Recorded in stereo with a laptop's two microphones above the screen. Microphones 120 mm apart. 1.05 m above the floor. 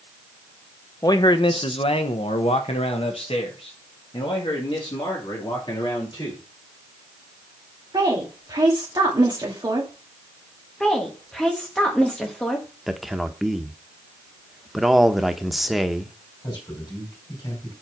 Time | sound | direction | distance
1.0 | a man speaking | 30° left (ahead or behind) | 0.7 m
7.9 | a woman speaking | 35° right (ahead or behind) | 1.6 m
10.8 | a woman speaking | 5° left (ahead or behind) | 1.3 m
12.9 | a man speaking | centre (ahead or behind) | 0.8 m
16.4 | a man speaking | 35° left (ahead or behind) | 3.5 m